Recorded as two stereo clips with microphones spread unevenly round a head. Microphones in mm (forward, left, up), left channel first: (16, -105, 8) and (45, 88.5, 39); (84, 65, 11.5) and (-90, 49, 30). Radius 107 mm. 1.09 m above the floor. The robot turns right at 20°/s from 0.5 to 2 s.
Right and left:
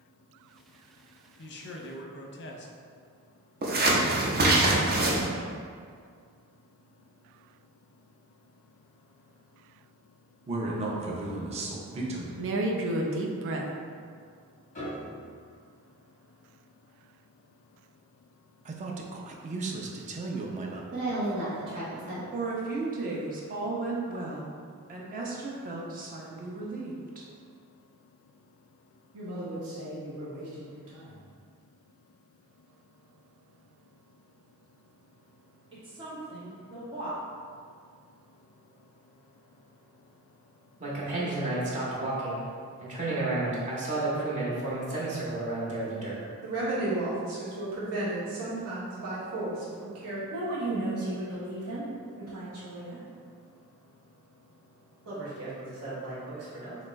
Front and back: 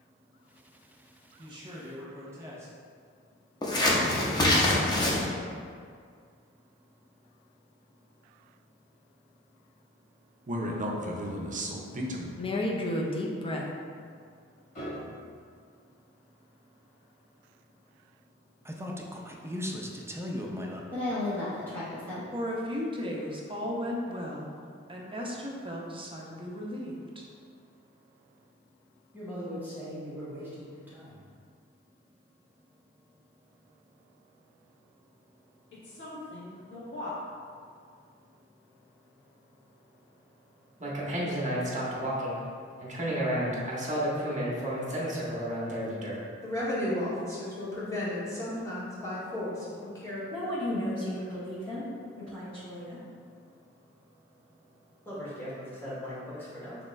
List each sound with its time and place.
1.4 s a man speaking: 110° right, 0.7 m; by 2.8 s 95° right, 0.7 m
3.6 s scissors: 55° left, 0.9 m
10.5 s a man speaking: 145° left, 0.6 m
12.4 s a woman speaking: 60° left, 0.7 m
14.8 s a piano: 45° right, 1.6 m
18.6 s a man speaking: 110° left, 0.5 m
20.9 s a woman speaking: 85° left, 1.5 m
22.3 s a woman speaking: 125° left, 0.7 m
29.1 s a man speaking: 105° left, 1.3 m
35.7 s a woman speaking: 15° left, 1.7 m
40.8 s a man speaking: 140° left, 1.1 m
46.4 s a woman speaking: 75° left, 1.7 m
50.3 s a woman speaking: 85° left, 1.5 m
55.0 s a man speaking: 80° left, 1.9 m